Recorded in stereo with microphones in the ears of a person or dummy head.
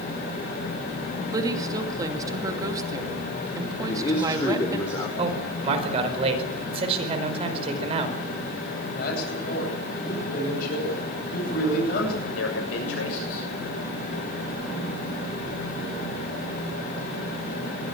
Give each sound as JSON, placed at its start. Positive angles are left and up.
{"t": 1.3, "sound": "a woman speaking", "side_deg": -20, "distance_m": 2.0}
{"t": 3.9, "sound": "a man speaking", "side_deg": 25, "distance_m": 4.0}
{"t": 5.2, "sound": "a man speaking", "side_deg": -35, "distance_m": 5.0}
{"t": 9.0, "sound": "a man speaking", "side_deg": 55, "distance_m": 9.0}
{"t": 12.2, "sound": "a man speaking", "side_deg": 85, "distance_m": 7.0}